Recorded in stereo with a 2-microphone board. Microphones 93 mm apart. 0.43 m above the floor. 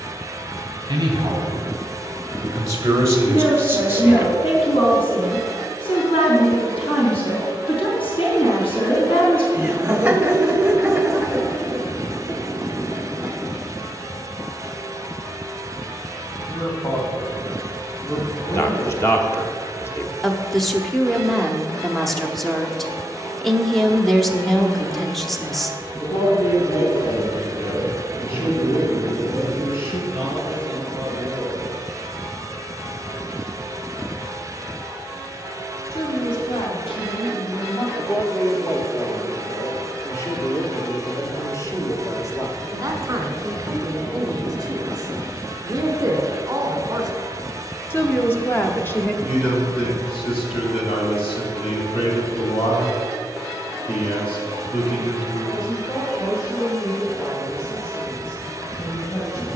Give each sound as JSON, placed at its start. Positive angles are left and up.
{"t": 0.9, "sound": "a man speaking", "side_deg": -40, "distance_m": 3.0}
{"t": 3.3, "sound": "a woman speaking", "side_deg": 70, "distance_m": 3.5}
{"t": 9.5, "sound": "laughter", "side_deg": -10, "distance_m": 0.8}
{"t": 16.5, "sound": "a man speaking", "side_deg": 40, "distance_m": 2.5}
{"t": 18.5, "sound": "a man speaking", "side_deg": 25, "distance_m": 1.1}
{"t": 20.2, "sound": "a woman speaking", "side_deg": 0, "distance_m": 0.9}
{"t": 26.0, "sound": "a man speaking", "side_deg": 60, "distance_m": 3.5}
{"t": 30.1, "sound": "a man speaking", "side_deg": -5, "distance_m": 3.5}
{"t": 35.9, "sound": "a woman speaking", "side_deg": 70, "distance_m": 2.5}
{"t": 38.0, "sound": "a man speaking", "side_deg": 30, "distance_m": 1.3}
{"t": 42.7, "sound": "a man speaking", "side_deg": -30, "distance_m": 1.4}
{"t": 47.9, "sound": "a woman speaking", "side_deg": 20, "distance_m": 1.0}
{"t": 49.2, "sound": "a man speaking", "side_deg": 75, "distance_m": 3.0}
{"t": 55.5, "sound": "a woman speaking", "side_deg": 35, "distance_m": 2.5}